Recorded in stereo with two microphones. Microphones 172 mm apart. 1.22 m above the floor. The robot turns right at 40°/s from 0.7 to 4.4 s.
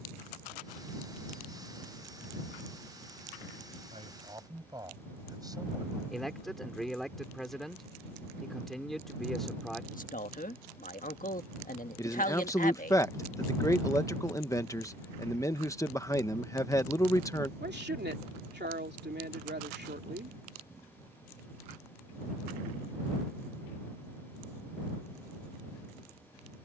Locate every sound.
3.9 s a man speaking: 40° right (ahead or behind); by 6.0 s 20° right (ahead or behind)
6.1 s a man speaking: centre (ahead or behind)
9.9 s a man speaking: 50° left (ahead or behind)
12.0 s a man speaking: 20° left (ahead or behind)
17.6 s a woman speaking: 90° right